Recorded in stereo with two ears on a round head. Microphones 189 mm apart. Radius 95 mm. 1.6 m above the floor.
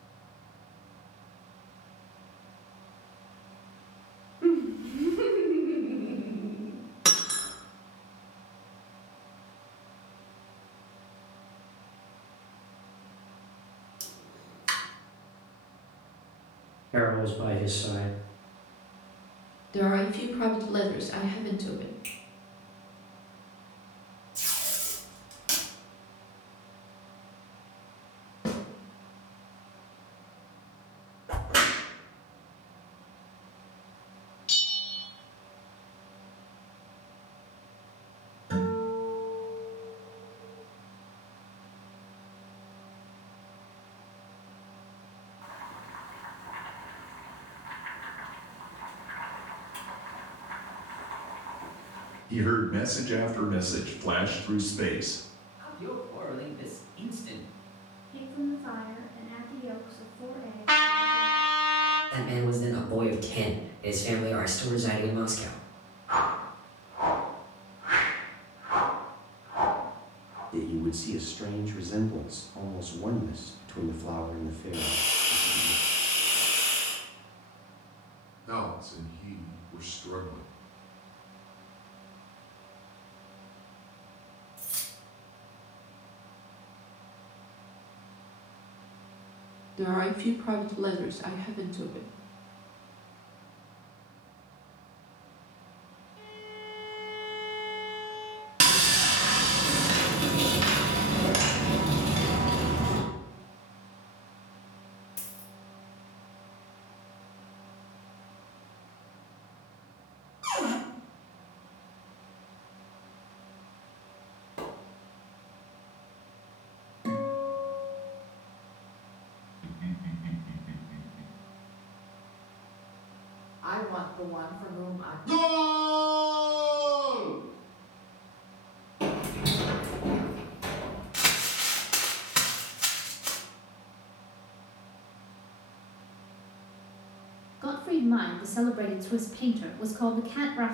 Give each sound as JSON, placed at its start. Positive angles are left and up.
{"t": 4.4, "sound": "laughter", "side_deg": 10, "distance_m": 0.8}
{"t": 7.0, "sound": "breaking glass", "side_deg": 0, "distance_m": 0.9}
{"t": 14.0, "sound": "a pop", "side_deg": -40, "distance_m": 0.6}
{"t": 16.9, "sound": "a man speaking", "side_deg": -60, "distance_m": 0.6}
{"t": 19.7, "sound": "a woman speaking", "side_deg": 45, "distance_m": 0.7}
{"t": 22.0, "sound": "a finger snap", "side_deg": -75, "distance_m": 1.9}
{"t": 24.4, "sound": "tape being pulled", "side_deg": -35, "distance_m": 1.1}
{"t": 28.4, "sound": "a snare drum", "side_deg": 20, "distance_m": 0.9}
{"t": 31.3, "sound": "a crack", "side_deg": -65, "distance_m": 0.9}
{"t": 34.5, "sound": "a bell", "side_deg": 30, "distance_m": 0.6}
{"t": 38.5, "sound": "a guitar", "side_deg": -40, "distance_m": 1.7}
{"t": 45.4, "sound": "boiling", "side_deg": -55, "distance_m": 1.9}
{"t": 52.3, "sound": "a man speaking", "side_deg": -65, "distance_m": 1.8}
{"t": 55.6, "sound": "a man speaking", "side_deg": -65, "distance_m": 1.6}
{"t": 58.1, "sound": "a woman speaking", "side_deg": -55, "distance_m": 1.8}
{"t": 60.7, "sound": "a trumpet", "side_deg": -75, "distance_m": 1.2}
{"t": 62.1, "sound": "a man speaking", "side_deg": -75, "distance_m": 2.0}
{"t": 66.1, "sound": "a whoosh", "side_deg": -55, "distance_m": 1.9}
{"t": 70.5, "sound": "a man speaking", "side_deg": -25, "distance_m": 0.7}
{"t": 74.7, "sound": "a hiss", "side_deg": 35, "distance_m": 0.8}
{"t": 78.5, "sound": "a man speaking", "side_deg": -60, "distance_m": 2.0}
{"t": 84.6, "sound": "keys jangling", "side_deg": -65, "distance_m": 2.0}
{"t": 89.8, "sound": "a woman speaking", "side_deg": -15, "distance_m": 0.6}
{"t": 96.2, "sound": "a violin", "side_deg": 0, "distance_m": 1.2}
{"t": 98.6, "sound": "sawing", "side_deg": -35, "distance_m": 0.6}
{"t": 105.2, "sound": "a dropped coin", "side_deg": 15, "distance_m": 0.9}
{"t": 110.4, "sound": "a cupboard door", "side_deg": -20, "distance_m": 1.0}
{"t": 114.6, "sound": "a splash", "side_deg": -55, "distance_m": 1.1}
{"t": 117.0, "sound": "a guitar", "side_deg": -25, "distance_m": 0.6}
{"t": 119.6, "sound": "laughter", "side_deg": -80, "distance_m": 0.9}
{"t": 123.6, "sound": "a woman speaking", "side_deg": -85, "distance_m": 1.8}
{"t": 125.2, "sound": "a shout", "side_deg": -75, "distance_m": 1.7}
{"t": 129.0, "sound": "footsteps", "side_deg": -20, "distance_m": 1.9}
{"t": 131.1, "sound": "crumpling", "side_deg": -5, "distance_m": 0.6}
{"t": 137.6, "sound": "a woman speaking", "side_deg": -15, "distance_m": 0.7}